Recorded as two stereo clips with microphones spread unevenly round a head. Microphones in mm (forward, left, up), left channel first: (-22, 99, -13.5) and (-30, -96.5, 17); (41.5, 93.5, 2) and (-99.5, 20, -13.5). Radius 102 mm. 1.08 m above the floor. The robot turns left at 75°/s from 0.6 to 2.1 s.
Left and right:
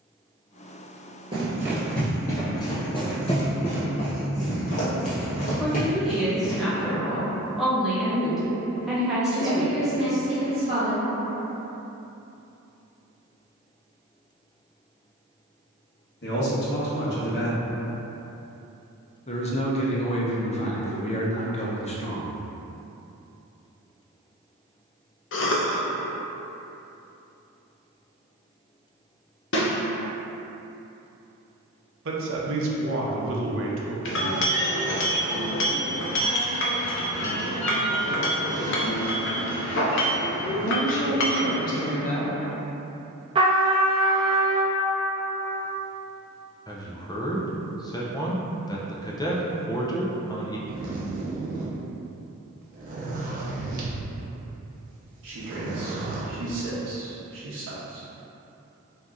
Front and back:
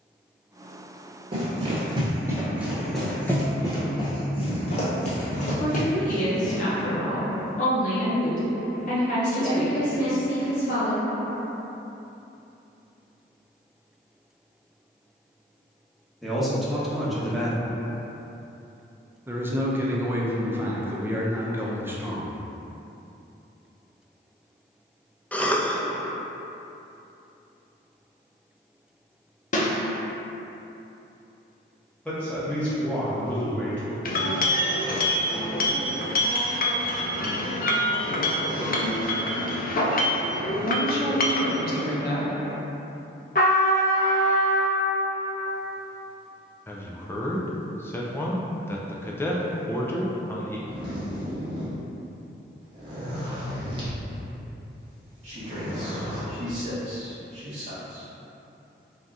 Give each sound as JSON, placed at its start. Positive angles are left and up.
{"t": 1.3, "sound": "running footsteps", "azimuth_deg": -110, "distance_m": 1.2}
{"t": 5.6, "sound": "a woman speaking", "azimuth_deg": 5, "distance_m": 0.8}
{"t": 9.2, "sound": "a woman speaking", "azimuth_deg": -25, "distance_m": 1.5}
{"t": 16.2, "sound": "a man speaking", "azimuth_deg": 120, "distance_m": 1.1}
{"t": 19.3, "sound": "a man speaking", "azimuth_deg": 135, "distance_m": 0.7}
{"t": 25.3, "sound": "a cough", "azimuth_deg": 110, "distance_m": 0.7}
{"t": 29.5, "sound": "a snare drum", "azimuth_deg": 55, "distance_m": 0.7}
{"t": 32.0, "sound": "a man speaking", "azimuth_deg": -55, "distance_m": 0.7}
{"t": 34.0, "sound": "a clink", "azimuth_deg": 50, "distance_m": 0.6}
{"t": 40.6, "sound": "a woman speaking", "azimuth_deg": 50, "distance_m": 0.8}
{"t": 43.4, "sound": "a trumpet", "azimuth_deg": -25, "distance_m": 0.6}
{"t": 46.7, "sound": "a man speaking", "azimuth_deg": 100, "distance_m": 0.5}
{"t": 50.7, "sound": "a zipper", "azimuth_deg": -125, "distance_m": 0.8}
{"t": 55.2, "sound": "a man speaking", "azimuth_deg": -110, "distance_m": 0.8}